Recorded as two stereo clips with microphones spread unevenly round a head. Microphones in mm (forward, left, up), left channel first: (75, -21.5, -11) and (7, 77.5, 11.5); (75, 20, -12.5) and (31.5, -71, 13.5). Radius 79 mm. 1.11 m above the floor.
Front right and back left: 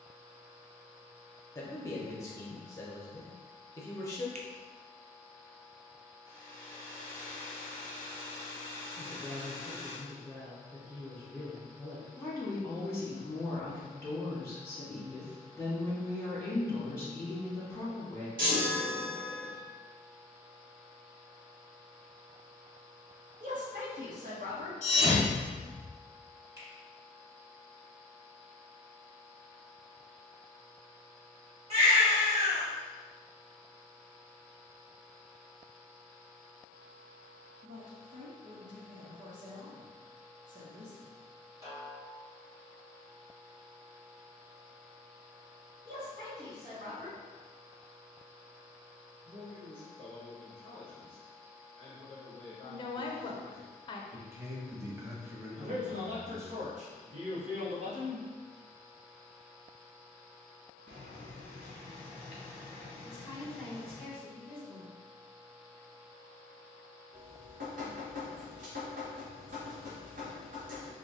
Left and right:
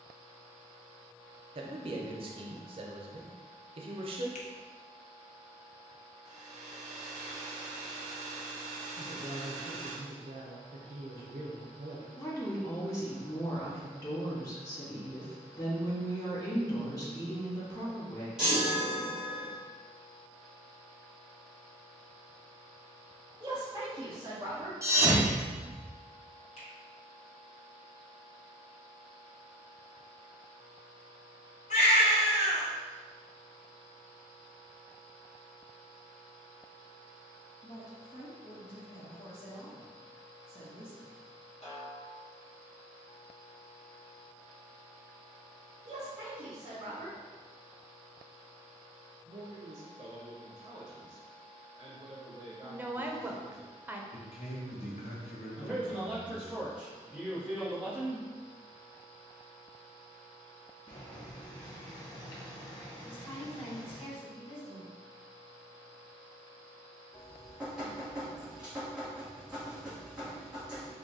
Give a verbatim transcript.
That might be a good scheme, said Elizabeth. If he were shook... The driver told him as well that he was really good. Why do we always eat more out of doors, said Edith, than when we are indoors eating in the proper way? Yes, thank you, said Robert. But Frank wouldn't have had a horse at all, said Lucy. Yes, thank you, said Robert. Romeo is a fellow of intelligence, and whatever way about no, I won't. I... It came the accurate... There's an electric torch. Do you feel the button? This tiny flame would scarcely be visible.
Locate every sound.
1.6 s a man speaking: 100° right, 0.7 m
4.3 s a finger snap: 90° left, 0.5 m
6.2 s a hair dryer: 130° right, 1.0 m
9.0 s a man speaking: 115° right, 0.7 m
12.2 s a woman speaking: 15° left, 1.7 m
18.4 s a chime: 155° left, 1.0 m
23.4 s a woman speaking: 170° left, 1.1 m
24.8 s a thud: 80° right, 0.8 m
26.6 s a finger snap: 60° left, 1.8 m
31.7 s a baby crying: 90° left, 1.3 m
37.6 s a woman speaking: 105° left, 0.9 m
41.6 s a snare drum: 60° left, 1.4 m
45.9 s a woman speaking: 165° right, 1.7 m
49.2 s a man speaking: 130° right, 1.7 m
52.6 s a woman speaking: 35° right, 0.6 m
54.1 s a man speaking: 55° left, 1.0 m
55.6 s a man speaking: 150° left, 0.9 m
60.9 s boiling: 20° left, 1.5 m
63.0 s a woman speaking: 45° left, 1.9 m
67.1 s dripping: 150° left, 1.1 m